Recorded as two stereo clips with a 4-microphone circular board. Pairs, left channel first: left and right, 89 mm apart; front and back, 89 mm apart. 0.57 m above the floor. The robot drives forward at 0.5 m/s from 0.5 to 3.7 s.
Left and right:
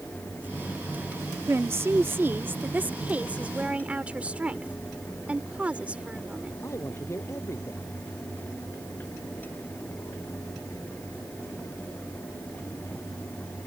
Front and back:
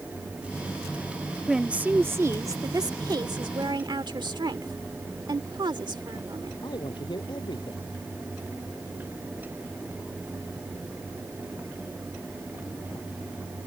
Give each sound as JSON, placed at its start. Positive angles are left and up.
{"t": 1.5, "sound": "a woman speaking", "azimuth_deg": -100}
{"t": 6.6, "sound": "a man speaking", "azimuth_deg": 35}